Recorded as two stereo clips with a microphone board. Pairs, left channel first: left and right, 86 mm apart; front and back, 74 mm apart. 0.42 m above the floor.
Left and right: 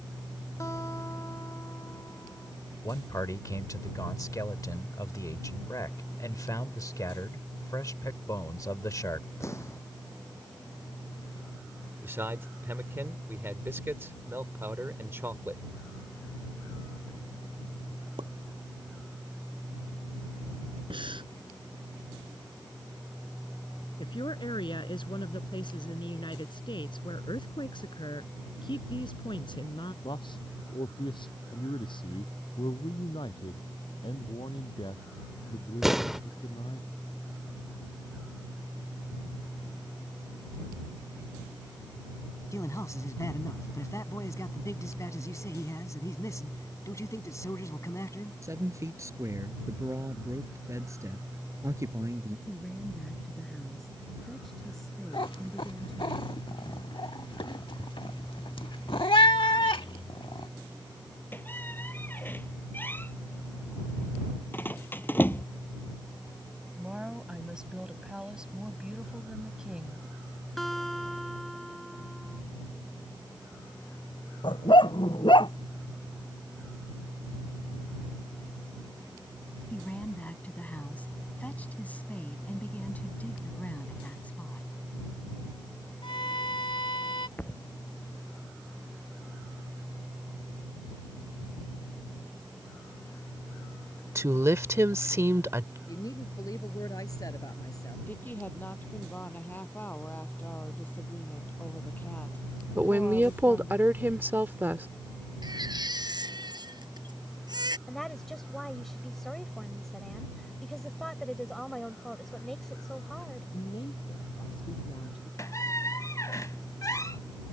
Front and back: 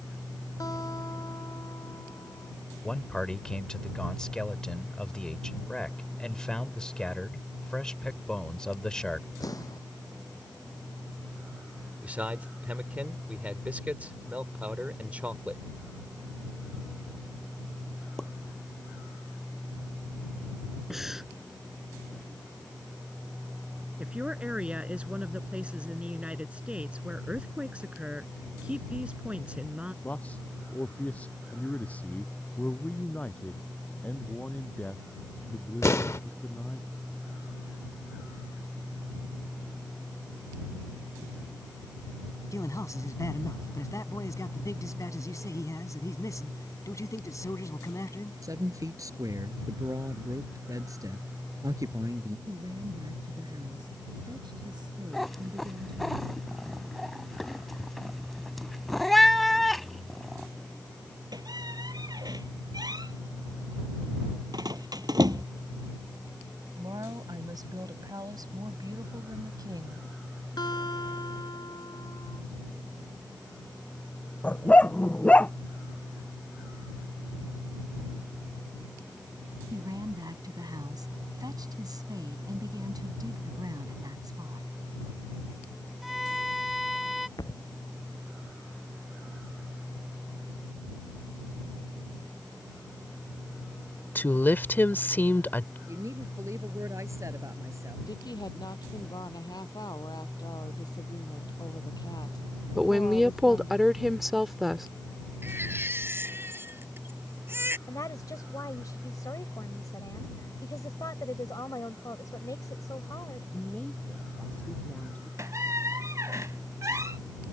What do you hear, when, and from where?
0.6 s a guitar: 35° left
2.8 s a man speaking: 75° left
9.4 s an explosion: 35° left
12.0 s a man speaking: 125° right
18.2 s a pop: 85° right
20.9 s breathing: 95° right
24.0 s a woman speaking: 105° left
30.0 s a man speaking: 70° left
35.8 s an explosion: 5° right
42.5 s a man speaking: 40° left
48.4 s a man speaking: 145° right
52.5 s a woman speaking: 175° left
55.1 s a cat meowing: 90° left
61.3 s a squeak: 155° left
66.8 s a woman speaking: 170° right
70.6 s a guitar: straight ahead
74.4 s a dog barking: 70° left
79.7 s a woman speaking: 160° left
86.0 s a violin: 90° left
87.4 s a thud: 20° left
94.2 s a woman speaking: 50° right
95.9 s a woman speaking: 135° left
98.1 s a woman speaking: 20° left
102.8 s a woman speaking: 100° right
105.4 s a baby crying: 125° right
107.9 s a woman speaking: 5° left
113.5 s a woman speaking: 70° left
115.4 s a squeak: 140° left